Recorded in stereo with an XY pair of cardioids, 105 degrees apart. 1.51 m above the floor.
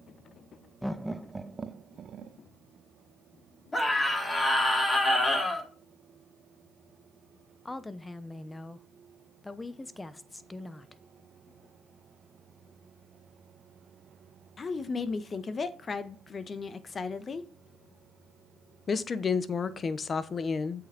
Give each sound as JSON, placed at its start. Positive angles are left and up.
{"t": 0.8, "sound": "laughter", "azimuth_deg": 0, "distance_m": 0.9}
{"t": 3.7, "sound": "a scream", "azimuth_deg": 20, "distance_m": 4.0}
{"t": 7.7, "sound": "a woman speaking", "azimuth_deg": 15, "distance_m": 0.9}
{"t": 14.6, "sound": "a woman speaking", "azimuth_deg": 35, "distance_m": 1.1}
{"t": 18.9, "sound": "a woman speaking", "azimuth_deg": 40, "distance_m": 0.9}